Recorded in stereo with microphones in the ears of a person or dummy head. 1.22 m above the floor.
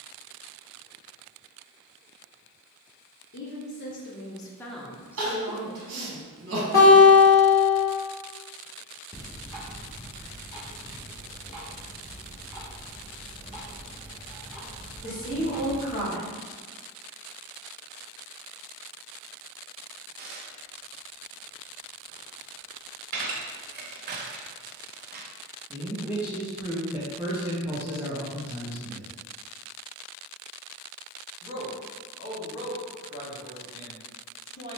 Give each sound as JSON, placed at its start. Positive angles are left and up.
{"t": 3.3, "sound": "a woman speaking", "side_deg": 50, "distance_m": 0.7}
{"t": 5.2, "sound": "crying", "side_deg": -70, "distance_m": 1.3}
{"t": 6.7, "sound": "a guitar", "side_deg": 20, "distance_m": 1.7}
{"t": 9.1, "sound": "ticking", "side_deg": -10, "distance_m": 0.9}
{"t": 15.0, "sound": "a woman speaking", "side_deg": 30, "distance_m": 1.4}
{"t": 20.2, "sound": "dishes clattering", "side_deg": -45, "distance_m": 0.5}
{"t": 25.7, "sound": "a man speaking", "side_deg": -5, "distance_m": 0.6}
{"t": 31.4, "sound": "a man speaking", "side_deg": 55, "distance_m": 1.6}